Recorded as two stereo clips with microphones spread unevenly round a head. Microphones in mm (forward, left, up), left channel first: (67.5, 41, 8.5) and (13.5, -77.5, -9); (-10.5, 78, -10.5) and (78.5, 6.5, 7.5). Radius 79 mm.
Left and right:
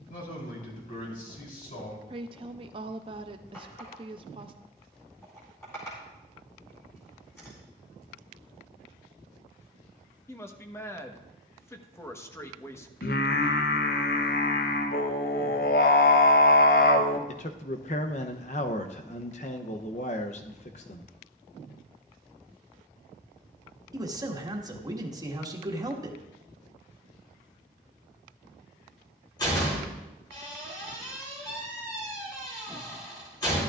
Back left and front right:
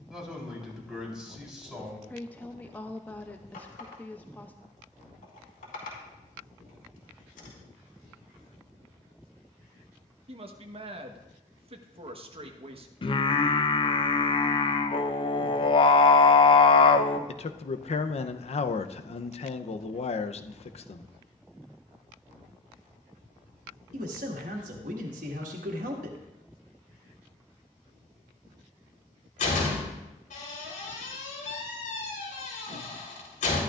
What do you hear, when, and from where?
0.1 s a man speaking: 45° left, 4 m
2.1 s a woman speaking: 150° right, 0.6 m
3.5 s a running tap: 140° left, 3.5 m
10.3 s a man speaking: 5° right, 1.3 m
13.0 s singing: 95° left, 0.8 m
17.3 s a man speaking: 110° left, 0.7 m
23.9 s a man speaking: 50° right, 1.8 m
29.4 s a door slam: 135° left, 4 m